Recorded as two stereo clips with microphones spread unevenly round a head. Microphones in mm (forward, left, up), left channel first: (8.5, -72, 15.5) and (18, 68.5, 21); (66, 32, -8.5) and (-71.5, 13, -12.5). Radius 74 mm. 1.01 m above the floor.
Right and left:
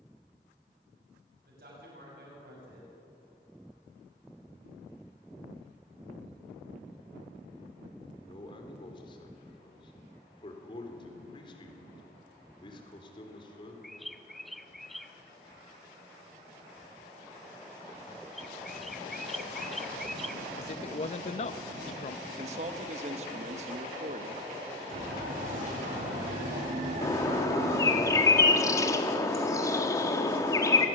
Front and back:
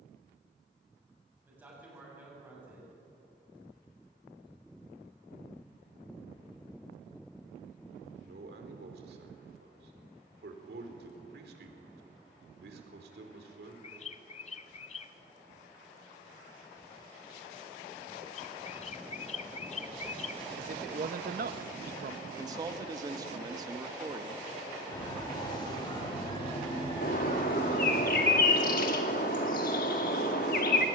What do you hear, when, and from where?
1.4 s a man speaking: 110° left, 7 m
8.2 s a man speaking: 150° right, 3.5 m
13.8 s a bird: straight ahead, 0.7 m
20.6 s a man speaking: 140° right, 0.6 m
22.3 s a man speaking: 125° left, 1.5 m
24.9 s a siren: 65° left, 4.5 m; by 28.0 s 45° left, 2.5 m
27.0 s a bird: 25° right, 1.9 m